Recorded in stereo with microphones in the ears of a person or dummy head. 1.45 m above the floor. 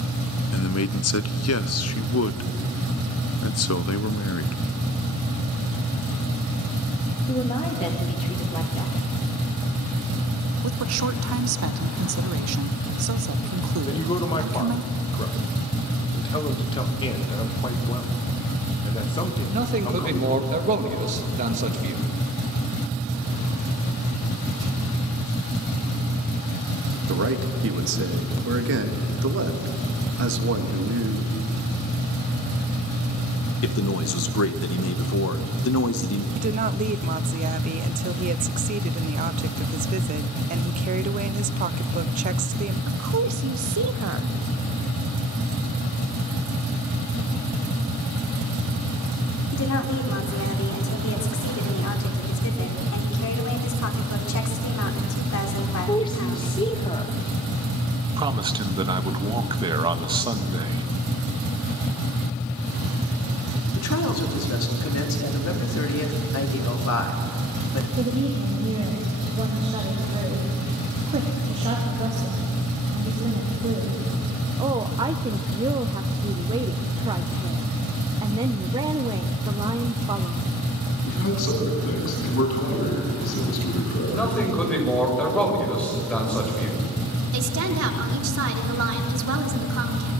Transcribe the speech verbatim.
And the maiden said yes, she would. And so they were married. Who am I then to be treated like that? With what short time spent in consideration, Sozette concluded. You go to my farm, correct? And tell her to tell Anne that I'm quite well. And that something... Nothing could be more erroneous than such view. The right, he would say, or again, the left, as one who knew. If the noise was great that he made before, the noise that he... He did not leave Maudesley Abbey until he had succeeded in the object of his visit, and he carried away in his pocketbook checks to the... Of course, you've seen her. He did not leave Maudesley Abbey until he had succeeded in the object of his visit, and he carried away in his pocketbook checks to the amount of two thousand five hundred pounds. Of course, you've seen her. Promised him that I would walk there on a Sunday. The trials of this vessel commenced on November thirtieth, nineteen oh five. But for the evening near one shutting through. Quick, to shut the vessel. And his limit through. Oh, I think you'll have to be waiting, cried Hale. And then he ran away, the lion following. We've had supper things, and we're tired, said Mister Duprat. Nothing could be more erroneous than such view. They stand out on each side of the line as well as in the crown.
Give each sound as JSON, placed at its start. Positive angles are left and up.
{"t": 0.5, "sound": "a man speaking", "side_deg": 65, "distance_m": 0.9}
{"t": 7.3, "sound": "a woman speaking", "side_deg": 30, "distance_m": 2.0}
{"t": 10.6, "sound": "a woman speaking", "side_deg": -75, "distance_m": 0.8}
{"t": 13.8, "sound": "a man speaking", "side_deg": 25, "distance_m": 2.0}
{"t": 19.5, "sound": "a man speaking", "side_deg": -40, "distance_m": 2.5}
{"t": 27.1, "sound": "a man speaking", "side_deg": -70, "distance_m": 2.5}
{"t": 33.6, "sound": "a man speaking", "side_deg": 75, "distance_m": 1.2}
{"t": 36.4, "sound": "a woman speaking", "side_deg": -40, "distance_m": 0.6}
{"t": 42.9, "sound": "a woman speaking", "side_deg": -80, "distance_m": 0.6}
{"t": 49.5, "sound": "a woman speaking", "side_deg": 80, "distance_m": 4.0}
{"t": 55.6, "sound": "a woman speaking", "side_deg": 25, "distance_m": 1.6}
{"t": 58.2, "sound": "a man speaking", "side_deg": -25, "distance_m": 1.5}
{"t": 63.8, "sound": "a man speaking", "side_deg": 80, "distance_m": 3.5}
{"t": 67.9, "sound": "a woman speaking", "side_deg": -35, "distance_m": 3.0}
{"t": 74.6, "sound": "a woman speaking", "side_deg": -25, "distance_m": 0.9}
{"t": 81.0, "sound": "a man speaking", "side_deg": 75, "distance_m": 9.0}
{"t": 84.1, "sound": "a man speaking", "side_deg": 5, "distance_m": 7.5}
{"t": 87.3, "sound": "a woman speaking", "side_deg": -80, "distance_m": 4.0}